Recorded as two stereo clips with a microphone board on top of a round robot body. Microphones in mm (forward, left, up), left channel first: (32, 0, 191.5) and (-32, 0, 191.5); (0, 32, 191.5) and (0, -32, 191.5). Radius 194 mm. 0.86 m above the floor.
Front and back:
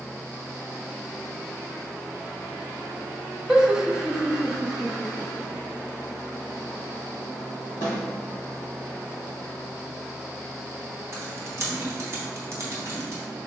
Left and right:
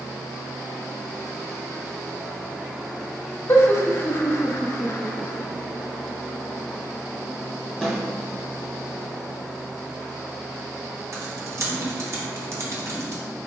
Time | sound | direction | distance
3.5 | laughter | 105° left | 0.9 m
7.8 | a snare drum | 5° left | 0.8 m
11.1 | typing on a keyboard | 130° right | 0.8 m